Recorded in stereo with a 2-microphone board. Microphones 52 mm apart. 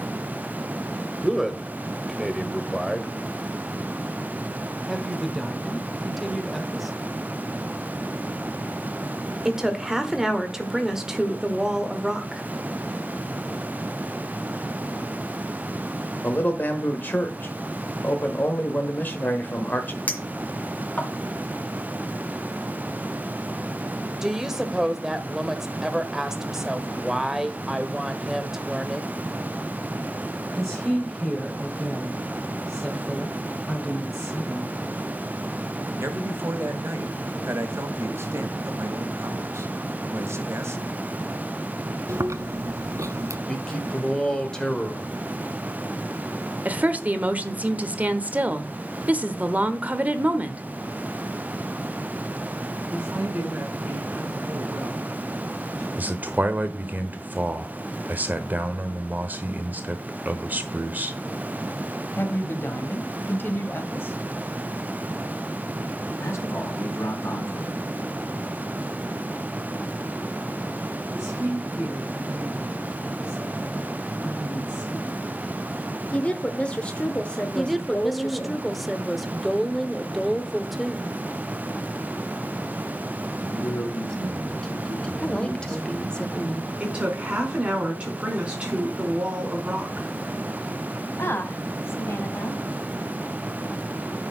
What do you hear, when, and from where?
1.2 s a man speaking: 5° right (ahead or behind), 1.2 m
4.9 s a woman speaking: centre (ahead or behind), 1.5 m
9.4 s a woman speaking: 10° right (ahead or behind), 1.4 m
16.2 s a man speaking: 40° left (ahead or behind), 1.0 m
20.1 s a clink: 30° left (ahead or behind), 2 m
24.2 s a woman speaking: 10° right (ahead or behind), 1.3 m
30.6 s a woman speaking: centre (ahead or behind), 1.6 m
36.0 s a man speaking: 60° right (ahead or behind), 1.8 m
42.1 s chewing: 85° right, 0.9 m
43.5 s a man speaking: 15° left (ahead or behind), 1.7 m
46.6 s a woman speaking: 30° right (ahead or behind), 1.0 m
52.9 s a man speaking: 25° right (ahead or behind), 4.5 m
56.0 s a man speaking: 35° right (ahead or behind), 1.1 m
62.2 s a woman speaking: 45° left (ahead or behind), 1.8 m
66.2 s a man speaking: 65° left (ahead or behind), 3 m
71.1 s a woman speaking: 25° right (ahead or behind), 4.5 m
76.1 s a woman speaking: 25° left (ahead or behind), 0.9 m
77.5 s a woman speaking: centre (ahead or behind), 0.8 m
83.4 s a man speaking: 20° left (ahead or behind), 3 m
85.2 s a woman speaking: 20° left (ahead or behind), 1.4 m
86.8 s a woman speaking: 25° right (ahead or behind), 4.5 m
91.2 s a woman speaking: 50° left (ahead or behind), 2 m